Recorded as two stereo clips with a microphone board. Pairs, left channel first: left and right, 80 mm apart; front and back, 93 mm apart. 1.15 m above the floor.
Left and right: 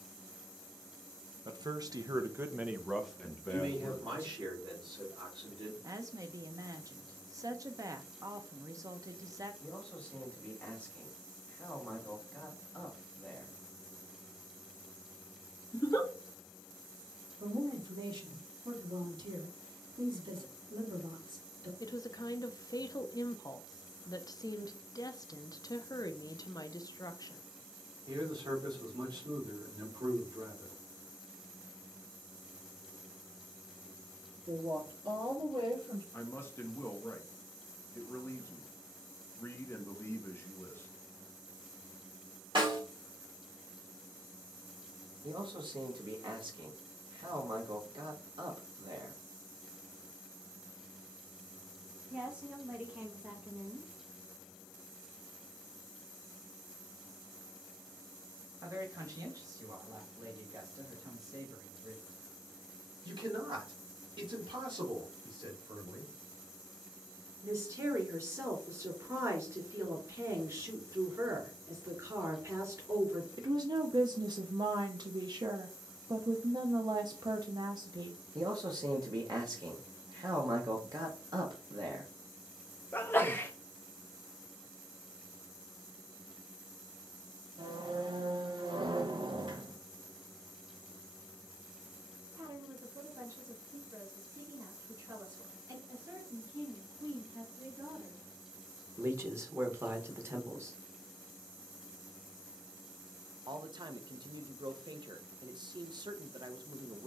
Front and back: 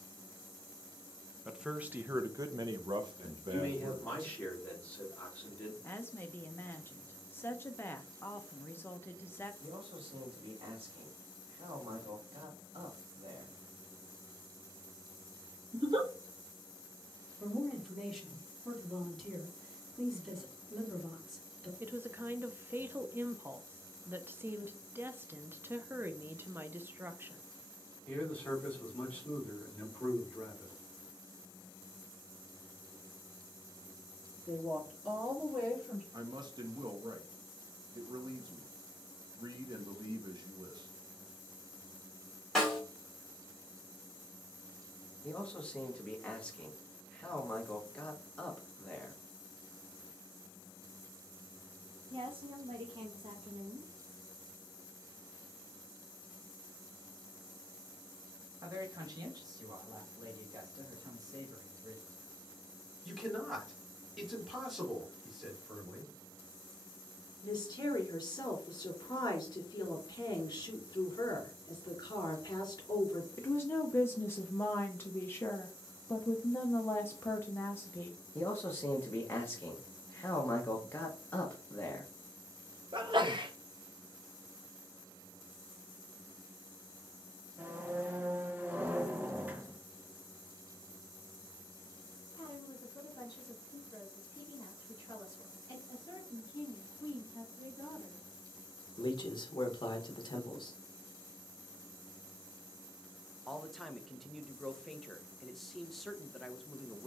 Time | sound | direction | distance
1.4 | a man speaking | 95° right | 0.8 m
3.5 | a man speaking | 70° right | 3 m
5.8 | a woman speaking | 60° right | 0.7 m
9.6 | a man speaking | 165° left | 2.0 m
15.7 | a giggle | 150° left | 1.3 m
17.4 | a man speaking | 90° right | 2.5 m
21.8 | a woman speaking | 120° left | 0.5 m
28.1 | a man speaking | 70° right | 2 m
34.5 | a woman speaking | 80° right | 2.5 m
36.1 | a man speaking | 150° left | 1.1 m
42.5 | a snare drum | 90° right | 2.5 m
45.2 | a man speaking | 75° right | 1.4 m
52.1 | a woman speaking | 165° right | 1.5 m
58.6 | a man speaking | 135° right | 1.4 m
63.0 | a man speaking | 90° right | 2.5 m
67.4 | a woman speaking | 45° right | 3 m
73.4 | a woman speaking | 65° right | 0.6 m
78.3 | a man speaking | 60° right | 1.0 m
82.9 | a sneeze | 155° left | 0.9 m
87.6 | a squeak | 110° right | 0.6 m
92.4 | a woman speaking | 45° right | 3 m
95.9 | a woman speaking | 40° right | 3 m
99.0 | a man speaking | 35° right | 1.1 m
103.5 | a man speaking | 90° right | 0.8 m